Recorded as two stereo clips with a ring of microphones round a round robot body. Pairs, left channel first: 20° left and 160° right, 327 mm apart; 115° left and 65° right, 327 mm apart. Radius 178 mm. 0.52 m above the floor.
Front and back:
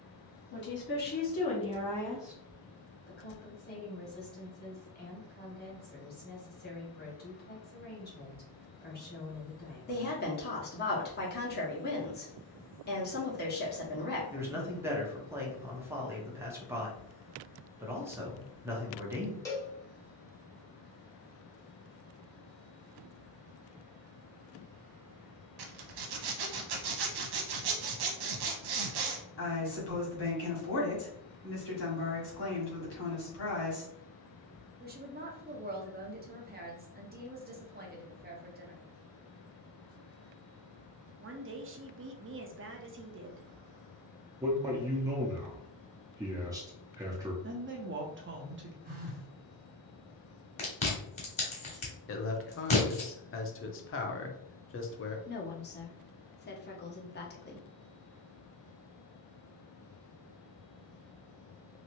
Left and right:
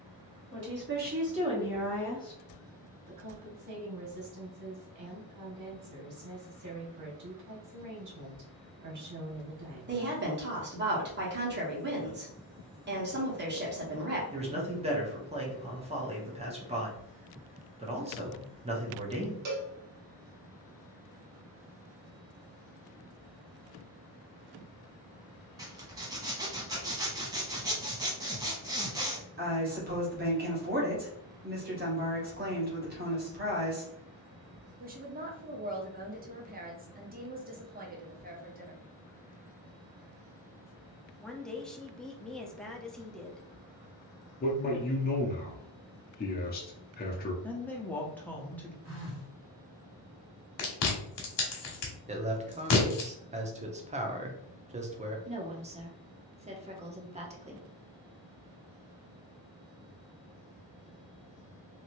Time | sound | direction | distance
0.5 | a woman speaking | 25° right | 1.8 m
3.1 | a woman speaking | 35° right | 1.6 m
9.9 | a woman speaking | 25° right | 1.5 m
14.3 | a man speaking | 90° right | 1.2 m
19.4 | a cowbell | 55° right | 1.1 m
25.6 | a zipper | 145° right | 0.6 m
29.4 | a woman speaking | 15° right | 2 m
34.8 | a woman speaking | 115° right | 1.0 m
41.2 | a woman speaking | 160° right | 0.7 m
44.4 | a man speaking | 135° left | 0.9 m
47.4 | a woman speaking | 165° right | 0.7 m
48.8 | a phone buzzing | 100° right | 1.7 m
50.6 | chewing | 90° left | 1.4 m
52.1 | a man speaking | 5° right | 0.8 m
55.3 | a woman speaking | 10° right | 0.9 m